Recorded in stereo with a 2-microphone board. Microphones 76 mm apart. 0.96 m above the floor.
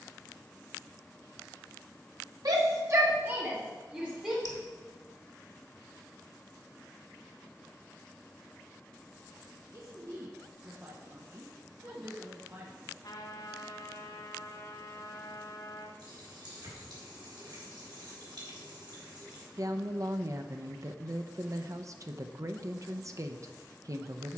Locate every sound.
2.5 s a shout: 55° right (ahead or behind), 1.7 m; by 4.3 s 10° right (ahead or behind), 3.5 m
4.5 s dripping: 75° left (ahead or behind), 1.5 m
9.7 s a woman speaking: 40° right (ahead or behind), 1.3 m
13.0 s a trumpet: 60° left (ahead or behind), 1.4 m
16.0 s a running tap: 70° right (ahead or behind), 3 m
19.6 s a woman speaking: 45° right (ahead or behind), 0.6 m